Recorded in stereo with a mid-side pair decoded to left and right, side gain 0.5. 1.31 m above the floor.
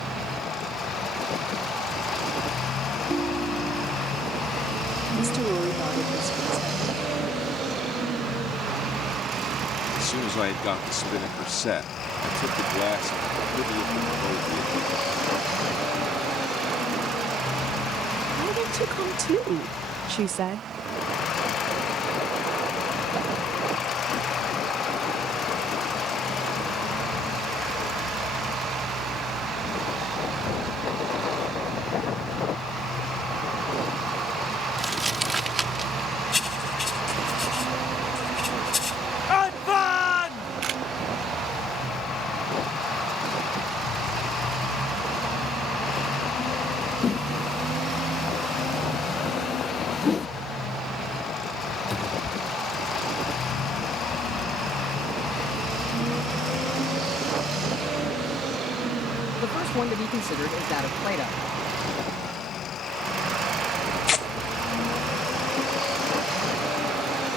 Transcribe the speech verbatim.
Mister Rory nodded his consent. As soon as I had got the spinnaker set, I took the glass and quickly looked at the boat we had taken. Why didn't you come too? She said. One to be considered is that of Plato.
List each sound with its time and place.
3.1 s a ringtone: 25° right
5.1 s a woman speaking: 20° right
9.9 s a man speaking: 55° left
18.4 s a woman speaking: 60° right
34.8 s crumpling: 20° right
36.3 s writing: 25° left
39.3 s a shout: 50° left
40.6 s a camera shutter: 60° right
47.0 s a whoosh: 35° left
51.9 s a cupboard door: 20° left
59.4 s a man speaking: 55° left
64.1 s tearing paper: 40° left